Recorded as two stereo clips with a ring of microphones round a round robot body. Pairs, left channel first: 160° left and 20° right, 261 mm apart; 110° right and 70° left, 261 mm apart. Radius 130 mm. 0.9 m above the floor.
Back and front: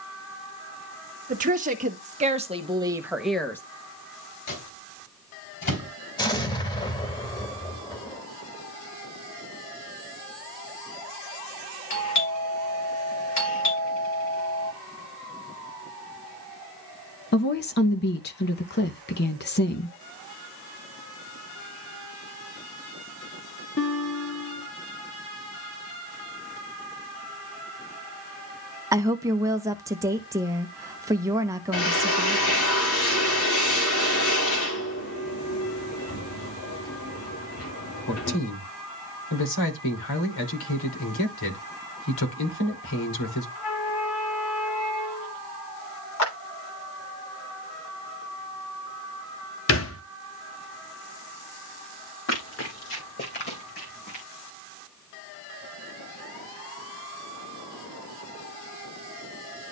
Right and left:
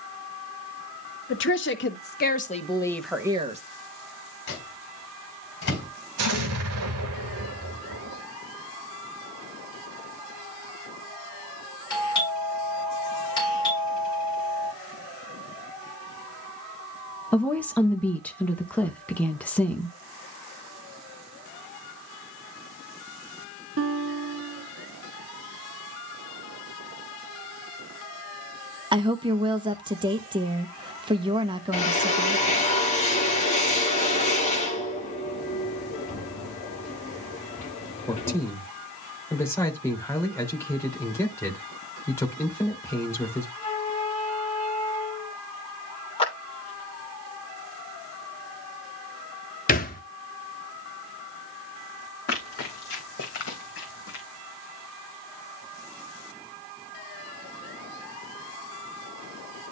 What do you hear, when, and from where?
1.3 s a woman speaking: 80° right, 1.6 m; by 3.6 s 85° left, 0.8 m
4.5 s a microwave: 155° right, 4 m
6.2 s an explosion: 85° left, 1.0 m
11.9 s a doorbell: 175° left, 5 m
17.3 s a woman speaking: 165° left, 0.7 m
23.8 s a guitar: 105° left, 1.1 m
28.9 s a woman speaking: 35° left, 0.7 m
31.7 s a drill: 175° right, 2 m
38.1 s a man speaking: 170° left, 2.5 m
43.5 s a flute: straight behind, 2.5 m
46.2 s a clap: straight behind, 3 m
49.7 s a thud: 170° right, 0.7 m
52.3 s running footsteps: 165° right, 4 m; by 54.3 s 145° right, 3.5 m